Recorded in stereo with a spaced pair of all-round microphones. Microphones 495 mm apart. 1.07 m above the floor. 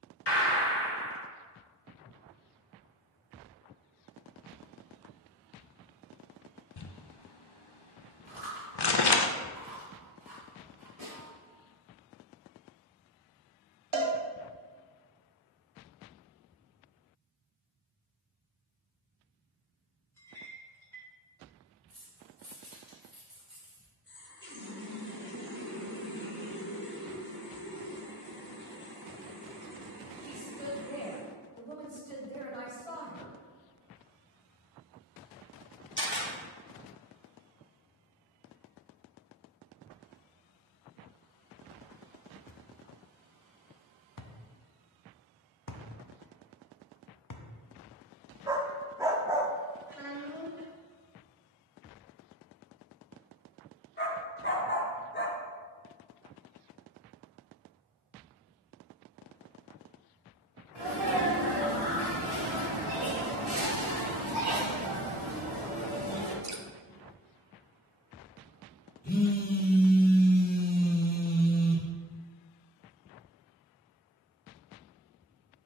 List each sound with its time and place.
0.3 s a gunshot: 55° left (ahead or behind), 1.6 m
6.8 s crumpling: 55° left (ahead or behind), 0.5 m
8.3 s chewing: 55° right (ahead or behind), 1.9 m
11.0 s a snare drum: 35° right (ahead or behind), 3 m
13.9 s a cowbell: 55° right (ahead or behind), 1.1 m
20.2 s a clink: 5° left (ahead or behind), 1.3 m
21.9 s keys jangling: 65° right (ahead or behind), 2.5 m
24.1 s a running tap: 20° left (ahead or behind), 1.2 m
30.2 s a woman speaking: 85° right, 1.9 m
36.0 s a camera shutter: 20° right (ahead or behind), 1.5 m
42.5 s a thud: 40° left (ahead or behind), 0.6 m
48.5 s a dog barking: 5° right (ahead or behind), 0.6 m
49.9 s a child speaking: 5° right (ahead or behind), 1.9 m
54.0 s a dog barking: 20° left (ahead or behind), 1.0 m
60.8 s a sneeze: 55° right (ahead or behind), 2 m
66.4 s dripping: 35° right (ahead or behind), 0.6 m
69.0 s a phone buzzing: 20° left (ahead or behind), 0.6 m